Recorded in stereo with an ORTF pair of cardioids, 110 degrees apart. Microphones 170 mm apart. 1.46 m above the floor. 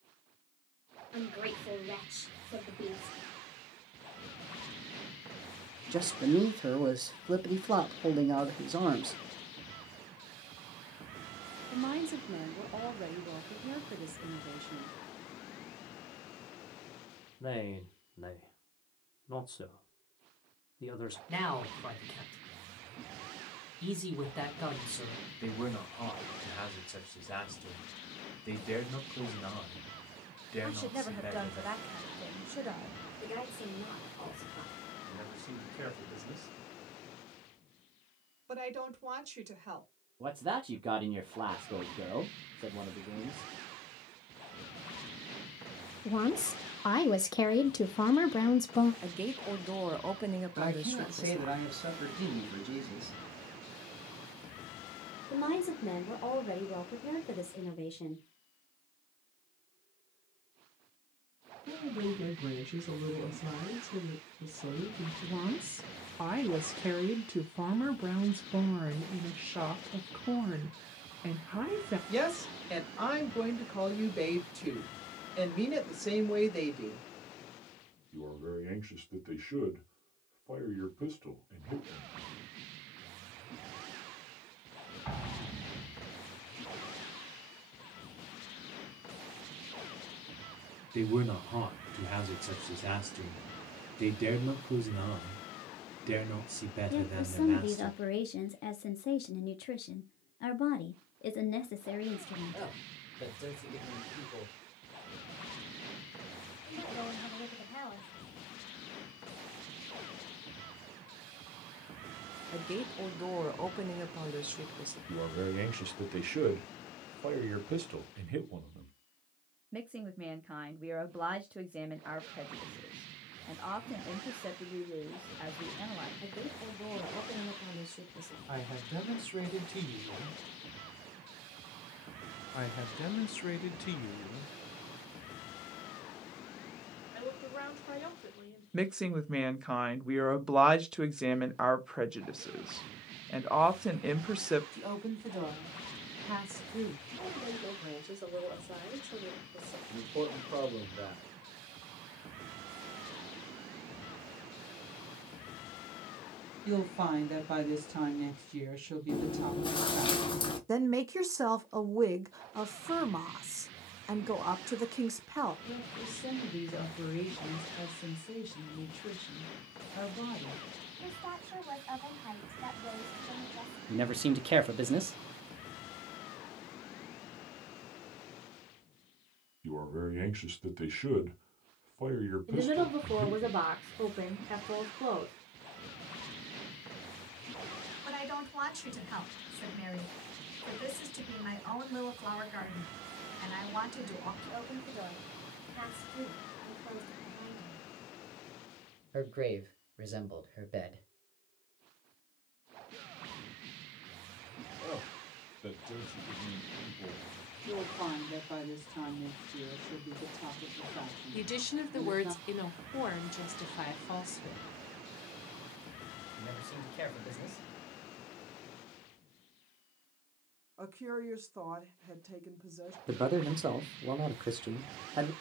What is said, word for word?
Ungrateful wretch, said the beast. Just beneath her was Flippity-Flop holding out his arms. The minds of men were already well prepared for this innovation. Nay, nay, not so. The others... Now, cried the captain. Easy with that gun, sir. They were not hot to hazard such disaster. They dared not close an eye. Dare I should never have done for that kind of thing, should I? The guide seemed not also hot. You never seem to care for business. But I don't want you to help. What's that you've got in your flask, old girl? Said one of the goons. Once, I was carried to Farmer Brown's barn. A gate or door opening upon the street. I cannot say that I have suffered any for Jesus. The minds of men were already well prepared for this innovation. I waved my branches a little aside so that the sun could... Once, I was carried to Farmer Brown's barn in a shock of corn, and I found... Yes, and I'm going to call you Babe, too, and mean it the same way they do. You are very anxious that they should. Fire your pistol and hit them. They were not hot to hazard such disaster. They dared not close an eye, dare not see better Yet than their master. For some of these operations, as sensation and nutrition, our body is a necessary instrument. Oh, but don't forget many people. I'm not going to have a look at the palace. A gate or door opening upon the street was... You are very anxious that they should. Fire your pistol and hit one of them. Mixing with mankind, we are obliged to examine our prejudices, and often imperceptibly lose as we analyze. A gate or door opening upon the street was... I have demonstrated to you... I have demonstrated to you... I looked around triumphantly and... Mixing with mankind, we are obliged to examine our prejudices, and often imperceptibly... Open the door. Pass through. I laid my branches a little aside so that it was an important problem that. You'll find that by this time next year she'll be the top of the town. Then make yourself a wig of fur moss and go up to the king's palace. But for some of these operations as sensation and nutrition, our body. His stature was of a height that rose to the majestic. You never seem to care for business. You are very anxious that they should. Fire your pistol. In the middle of the floor was a box, open, half full of clothes. But I don't want you to help, said Mary. For this is to be my own little flower garden, and I want to do all. He opened the door, passed through, and closed it behind him. Her grave resembled her bed. Oh, that dirty ignorant people. You'll find that by this time next year she'll be the top of the fashion. The addition of the words in a horn justify a falsehood. You never seem to care for business. A curious thought had taken possession. The brother himself, while not a Christian, had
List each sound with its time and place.
1.1 s a woman speaking: 35° right, 1.8 m
5.9 s a man speaking: 25° right, 0.8 m
11.7 s a woman speaking: 60° right, 0.8 m
17.4 s a man speaking: 25° left, 1.0 m
21.3 s a man speaking: 10° left, 2.5 m
25.4 s a man speaking: 5° left, 2 m
30.6 s a woman speaking: 10° right, 1.5 m
33.2 s a woman speaking: 30° left, 1.7 m
35.1 s a man speaking: 20° right, 3 m
38.5 s a woman speaking: 40° right, 1.6 m
40.2 s a man speaking: 30° right, 0.8 m
46.0 s a woman speaking: 25° left, 0.6 m
49.0 s a woman speaking: 10° right, 0.6 m
50.6 s a man speaking: 30° right, 3 m
55.3 s a woman speaking: 35° left, 1.3 m
61.7 s a woman speaking: 40° right, 3 m
65.2 s a woman speaking: 10° right, 0.8 m
72.1 s a woman speaking: straight ahead, 2.0 m
78.1 s a man speaking: 15° right, 3 m
85.0 s an explosion: 15° right, 4 m
90.9 s a man speaking: 40° right, 3.5 m
96.9 s a woman speaking: 70° left, 0.6 m
102.5 s a man speaking: 5° left, 2.5 m
106.7 s a woman speaking: 45° left, 1.7 m
112.5 s a woman speaking: 10° right, 0.9 m
115.1 s a man speaking: 65° right, 1.1 m
119.7 s a woman speaking: 10° right, 0.7 m
126.2 s a woman speaking: 5° left, 1.1 m
128.5 s a man speaking: 30° right, 1.8 m
132.5 s a man speaking: 70° left, 0.5 m
137.1 s a woman speaking: 70° left, 1.3 m
138.7 s a woman speaking: 5° right, 0.8 m
144.7 s a woman speaking: 15° right, 3 m
147.2 s a woman speaking: 25° right, 1.6 m
149.9 s a man speaking: 35° right, 1.9 m
156.7 s a woman speaking: 60° right, 1.3 m
159.1 s chewing: 30° left, 1.1 m
160.7 s a woman speaking: 20° right, 0.7 m
165.6 s a woman speaking: 40° left, 1.6 m
171.0 s a woman speaking: 15° right, 4 m
173.9 s a man speaking: 35° right, 0.8 m
179.6 s a man speaking: 40° right, 2.5 m
182.5 s a woman speaking: 40° right, 1.2 m
188.1 s a woman speaking: 5° right, 4 m
194.4 s a woman speaking: 25° right, 1.9 m
199.1 s a man speaking: 55° right, 1.3 m
204.8 s a man speaking: 5° right, 2.5 m
207.7 s a woman speaking: 10° right, 3.5 m
211.3 s a woman speaking: 65° left, 0.8 m
216.4 s a man speaking: 65° left, 1.6 m
220.8 s a woman speaking: 15° right, 1.2 m
223.1 s a man speaking: 25° right, 0.9 m